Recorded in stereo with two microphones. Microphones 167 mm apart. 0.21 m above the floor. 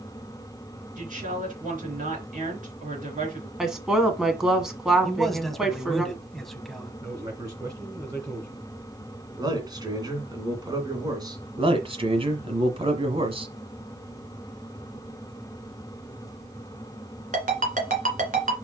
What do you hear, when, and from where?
1.0 s a woman speaking: 50° right (ahead or behind), 3.5 m
3.6 s a woman speaking: 5° right (ahead or behind), 1.5 m
5.0 s a man speaking: centre (ahead or behind), 1.1 m
7.0 s a man speaking: 30° right (ahead or behind), 2.5 m
9.4 s a man speaking: 25° right (ahead or behind), 2.5 m
11.6 s a man speaking: 35° right (ahead or behind), 1.3 m
17.3 s a ringtone: 55° right (ahead or behind), 1.8 m